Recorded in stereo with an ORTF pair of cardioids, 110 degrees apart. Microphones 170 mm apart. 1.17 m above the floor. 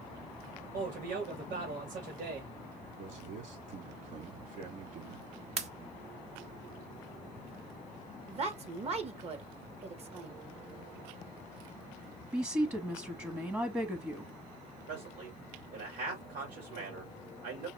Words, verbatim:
Oh, to be out of the battle on such a day. Was this the plain family dinner? That's mighty good, it exclaimed. Be seated, Mister Germain, I beg of you. Presently, in a half-conscious manner, I noticed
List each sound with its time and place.
0.7 s a man speaking: 60° right, 3 m
3.0 s a man speaking: 55° right, 3.5 m
5.6 s a pop: 45° right, 1.1 m
8.3 s a woman speaking: 45° right, 1.5 m
12.3 s a woman speaking: 15° right, 1.2 m
14.9 s a man speaking: 65° right, 4 m